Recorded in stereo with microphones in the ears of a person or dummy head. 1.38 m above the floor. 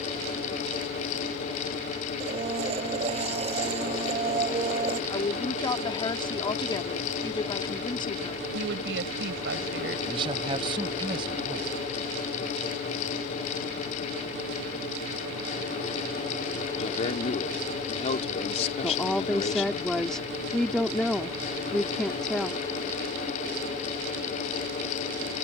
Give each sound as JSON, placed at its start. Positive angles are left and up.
{"t": 2.2, "sound": "a blender", "side_deg": -30}
{"t": 5.1, "sound": "a woman speaking", "side_deg": 25}
{"t": 8.5, "sound": "a woman speaking", "side_deg": -75}
{"t": 10.1, "sound": "a man speaking", "side_deg": -35}
{"t": 16.8, "sound": "a man speaking", "side_deg": 35}
{"t": 18.8, "sound": "a woman speaking", "side_deg": 5}